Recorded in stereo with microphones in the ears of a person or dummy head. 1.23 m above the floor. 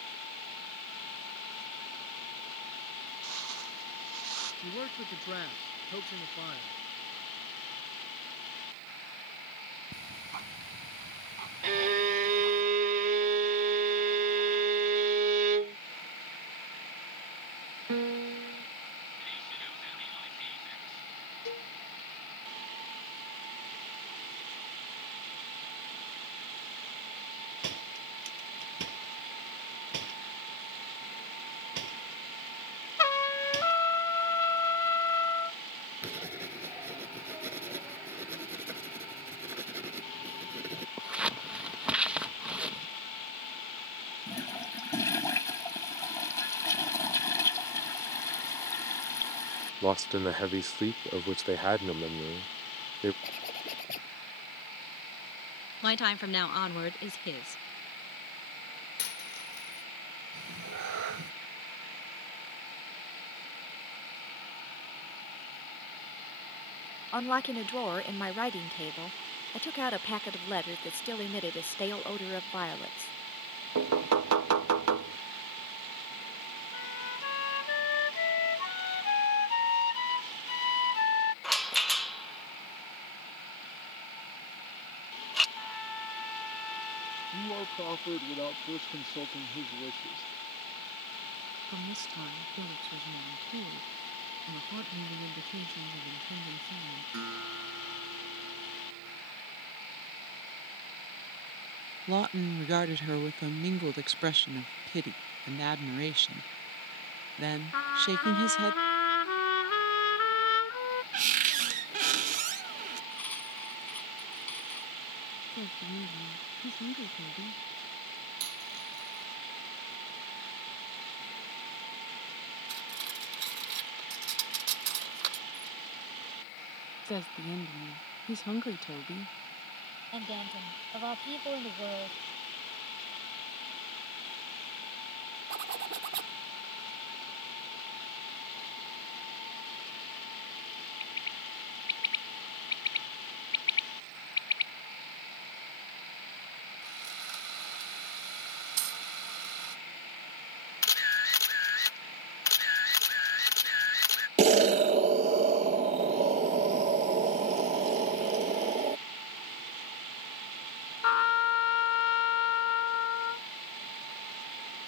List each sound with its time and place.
3.2 s footsteps: 75° right (ahead or behind); by 4.5 s 70° right (ahead or behind)
4.6 s a man speaking: 45° left (ahead or behind)
9.9 s ticking: 45° right (ahead or behind)
11.6 s a violin: 45° right (ahead or behind)
17.9 s a piano: 85° right
19.2 s whispering: centre (ahead or behind)
21.4 s a cowbell: 75° left (ahead or behind)
27.6 s a door slam: 65° right (ahead or behind)
33.0 s a trumpet: 10° left (ahead or behind)
36.0 s writing: 15° right (ahead or behind)
41.0 s scissors: centre (ahead or behind)
44.3 s a toilet flushing: 10° left (ahead or behind)
49.8 s a man speaking: 10° right (ahead or behind)
53.2 s a zipper: 35° left (ahead or behind)
55.8 s a woman speaking: 45° left (ahead or behind)
59.0 s a dropped coin: 60° left (ahead or behind)
60.3 s a cat meowing: 60° right (ahead or behind)
67.1 s a woman speaking: 5° left (ahead or behind)
73.8 s knocking: 75° right (ahead or behind)
76.7 s a flute: 65° left (ahead or behind)
81.4 s a rattle: 5° left (ahead or behind)
85.6 s a trumpet: centre (ahead or behind)
87.3 s a man speaking: 15° left (ahead or behind)
91.7 s a woman speaking: 75° right (ahead or behind)
97.1 s a guitar: 70° right (ahead or behind)
102.1 s a woman speaking: 45° right (ahead or behind)
107.7 s a trumpet: 75° left (ahead or behind)
111.1 s a cupboard door: 35° right (ahead or behind)
113.1 s cutlery clinking: 5° left (ahead or behind)
115.5 s a woman speaking: 60° left (ahead or behind)
118.4 s a dropped coin: 80° right
122.7 s cutlery clinking: 65° right (ahead or behind)
127.0 s a woman speaking: 20° left (ahead or behind)
130.1 s a woman speaking: 20° right (ahead or behind)
135.5 s a zipper: 50° right (ahead or behind)
141.0 s a bird: 25° left (ahead or behind)
146.8 s sawing: 75° right (ahead or behind)
148.8 s a dropped coin: 60° right (ahead or behind)
150.8 s a camera shutter: 15° left (ahead or behind)
154.4 s an explosion: 25° right (ahead or behind)
161.0 s a trumpet: 65° left (ahead or behind)